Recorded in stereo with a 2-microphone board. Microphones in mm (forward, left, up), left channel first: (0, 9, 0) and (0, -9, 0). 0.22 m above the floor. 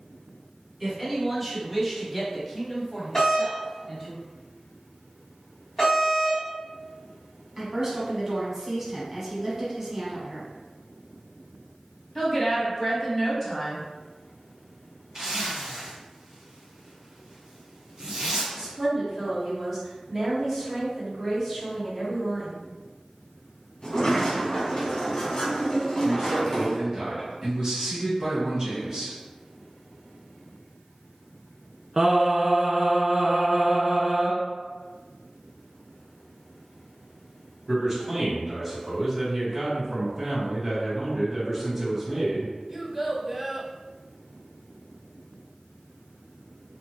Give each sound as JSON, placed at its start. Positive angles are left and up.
{"t": 0.8, "sound": "a man speaking", "side_deg": -5, "distance_m": 1.5}
{"t": 3.1, "sound": "a doorbell", "side_deg": 20, "distance_m": 1.9}
{"t": 7.6, "sound": "a woman speaking", "side_deg": -20, "distance_m": 1.3}
{"t": 12.2, "sound": "a woman speaking", "side_deg": 25, "distance_m": 1.0}
{"t": 15.2, "sound": "a zipper", "side_deg": -40, "distance_m": 1.4}
{"t": 18.5, "sound": "a woman speaking", "side_deg": 5, "distance_m": 1.6}
{"t": 23.8, "sound": "a sliding door", "side_deg": 35, "distance_m": 1.0}
{"t": 26.0, "sound": "a man speaking", "side_deg": -30, "distance_m": 1.2}
{"t": 32.0, "sound": "singing", "side_deg": -30, "distance_m": 0.8}
{"t": 37.7, "sound": "a man speaking", "side_deg": -15, "distance_m": 1.7}
{"t": 42.7, "sound": "a child speaking", "side_deg": -15, "distance_m": 0.6}